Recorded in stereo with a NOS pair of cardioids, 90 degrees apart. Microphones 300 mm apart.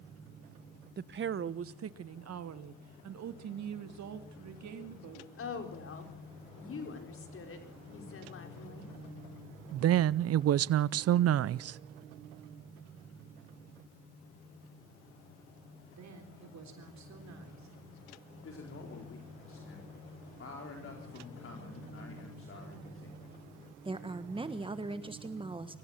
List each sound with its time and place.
1.0 s a woman speaking: 35° right, 0.8 m; by 5.3 s 65° right, 3.5 m
5.4 s a woman speaking: 45° left, 4.5 m
9.7 s a woman speaking: 50° right, 0.5 m
15.9 s a woman speaking: 65° right, 3.5 m
18.4 s a man speaking: 45° left, 4.5 m
23.9 s a woman speaking: 15° right, 1.4 m